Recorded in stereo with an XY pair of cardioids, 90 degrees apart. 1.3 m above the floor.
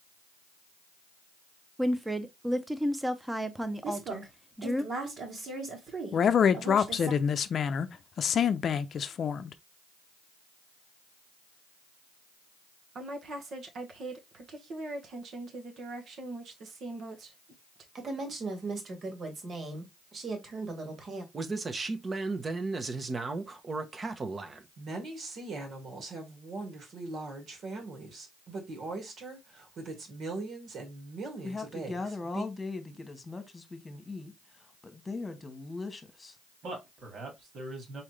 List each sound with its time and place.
1.8 s a woman speaking: 10° right, 0.9 m
3.8 s a woman speaking: 65° right, 2 m
6.1 s a man speaking: 55° left, 0.5 m
12.9 s a woman speaking: 70° right, 1.4 m
17.9 s a woman speaking: 55° right, 2 m
21.3 s a man speaking: 40° right, 1.1 m
24.8 s a woman speaking: 70° right, 2.5 m
31.4 s a woman speaking: 25° left, 1.2 m
36.6 s a man speaking: 65° right, 2.5 m